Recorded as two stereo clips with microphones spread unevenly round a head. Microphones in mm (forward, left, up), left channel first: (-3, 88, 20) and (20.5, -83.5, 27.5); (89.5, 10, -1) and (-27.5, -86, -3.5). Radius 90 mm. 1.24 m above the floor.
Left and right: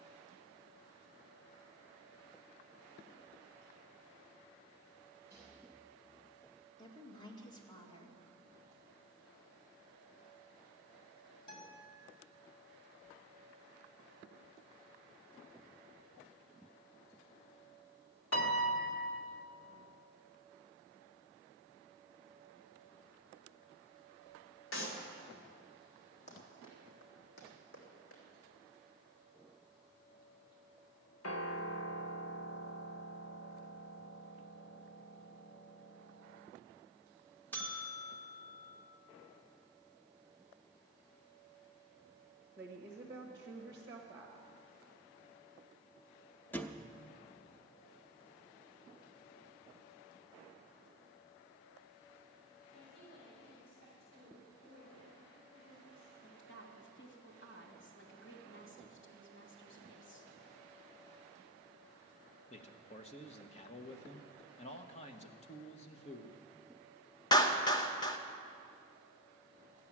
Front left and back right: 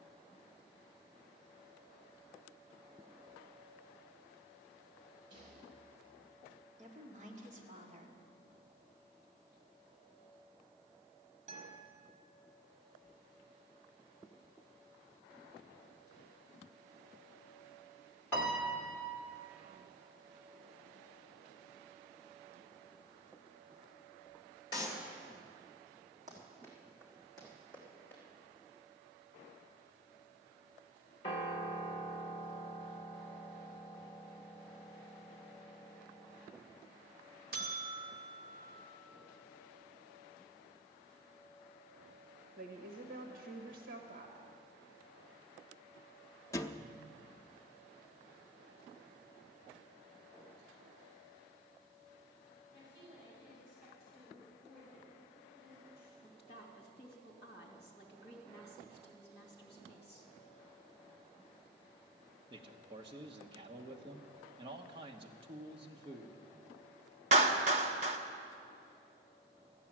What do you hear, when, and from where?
5.3 s a rattle: 160° right, 7 m
6.8 s a woman speaking: 165° left, 1.9 m
11.5 s a guitar: 165° left, 2 m
18.3 s a piano: 120° left, 2 m
24.7 s a clap: 110° left, 2.5 m
26.3 s running footsteps: 150° left, 3.5 m; by 28.2 s 120° left, 4.5 m
31.2 s a piano: 105° left, 1.1 m
37.5 s a buzzer: 175° left, 1.9 m
42.6 s a woman speaking: 155° right, 1.3 m
46.5 s a thud: 30° left, 0.5 m
52.7 s a woman speaking: 160° left, 6.5 m
56.2 s a woman speaking: 100° left, 2.5 m
62.5 s a man speaking: 150° left, 1.0 m
67.3 s a clap: 165° left, 0.9 m